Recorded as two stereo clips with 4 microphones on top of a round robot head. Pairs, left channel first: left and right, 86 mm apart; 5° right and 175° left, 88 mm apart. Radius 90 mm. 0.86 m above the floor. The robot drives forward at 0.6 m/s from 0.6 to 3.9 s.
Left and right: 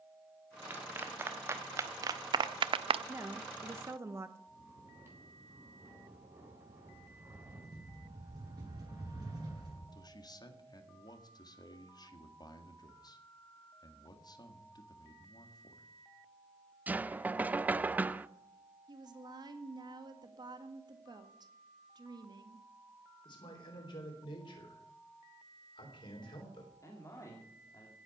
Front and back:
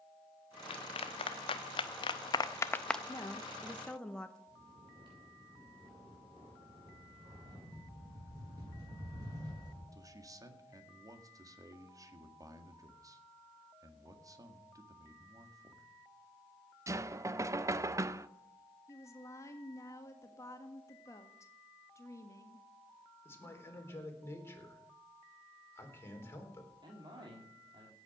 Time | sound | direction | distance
0.7 | a clap | 20° right | 1.4 m
3.1 | a woman speaking | 40° right | 1.2 m
4.5 | snoring | 155° right | 8 m
6.7 | a rattle | 135° right | 9 m
9.9 | a man speaking | 125° left | 1.8 m
16.9 | knocking | 155° right | 0.6 m
18.9 | a woman speaking | 60° right | 1.8 m
23.2 | a man speaking | 55° left | 4 m
26.8 | a man speaking | 140° left | 2.5 m